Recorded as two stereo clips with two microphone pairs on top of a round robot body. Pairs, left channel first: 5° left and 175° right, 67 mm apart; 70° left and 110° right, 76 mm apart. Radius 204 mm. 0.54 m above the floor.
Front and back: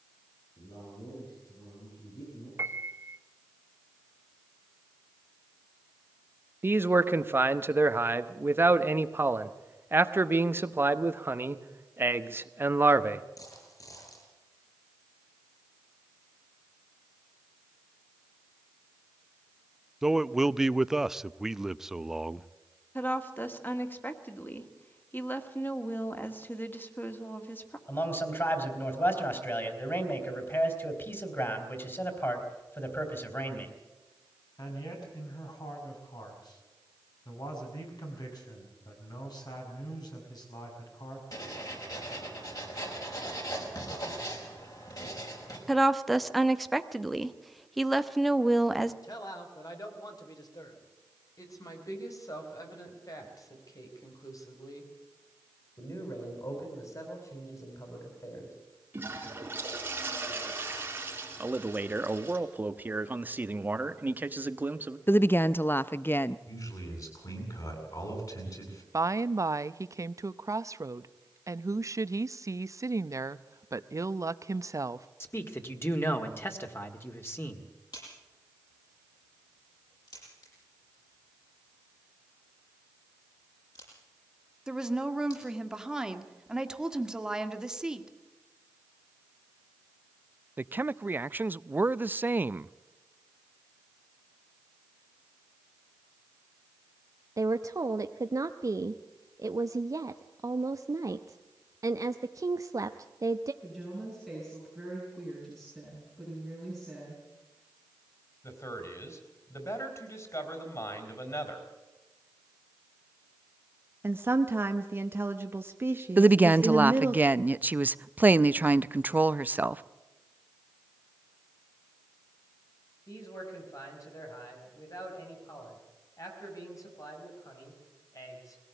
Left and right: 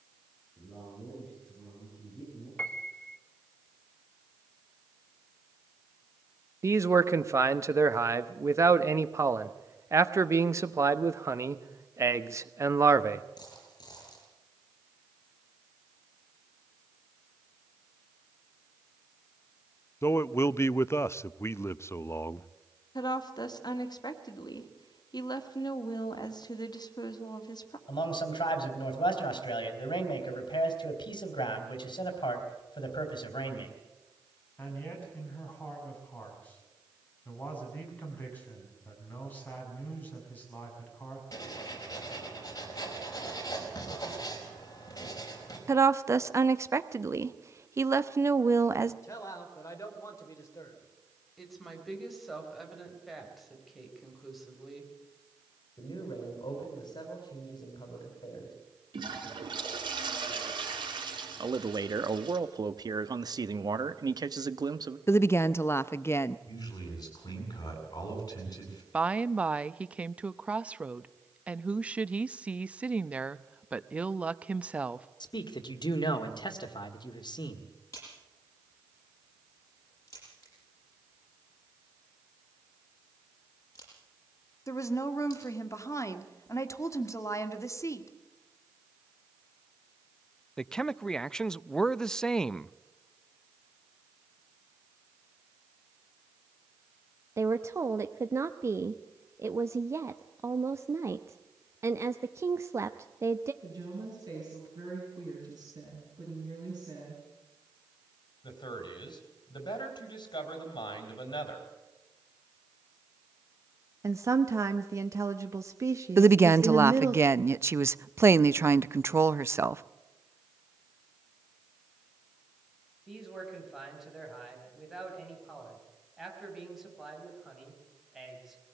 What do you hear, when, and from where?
0.6 s a man speaking: 15° right, 9.5 m
2.6 s a piano: 145° left, 1.6 m
6.6 s a man speaking: 130° right, 1.3 m
13.4 s a dropped coin: 40° left, 9 m
20.0 s a man speaking: 100° left, 0.7 m
22.9 s a woman speaking: 60° left, 2 m
27.9 s a man speaking: 60° left, 3 m
34.6 s a man speaking: straight ahead, 6.5 m
41.3 s writing: 25° left, 5.5 m
45.7 s a woman speaking: 80° right, 1.3 m
49.0 s a man speaking: 15° left, 3.5 m
51.4 s a woman speaking: 25° right, 4 m
55.8 s a man speaking: 40° left, 4.5 m
58.9 s a toilet flushing: 110° right, 4.5 m
61.4 s a man speaking: 110° right, 1.2 m
65.1 s a woman speaking: 30° left, 0.7 m
66.5 s a man speaking: 30° left, 9 m
68.9 s a woman speaking: 175° right, 0.9 m
75.2 s a man speaking: 60° left, 1.9 m
77.9 s a crack: 20° left, 9 m
84.7 s a woman speaking: 105° left, 1.8 m
90.6 s a man speaking: 145° left, 0.6 m
97.4 s a woman speaking: 150° right, 0.9 m
103.6 s a woman speaking: 80° right, 8 m
108.4 s a man speaking: 50° left, 4 m
114.0 s a woman speaking: 130° right, 1.2 m
116.2 s a woman speaking: 120° right, 0.7 m
123.1 s a man speaking: 25° right, 4.5 m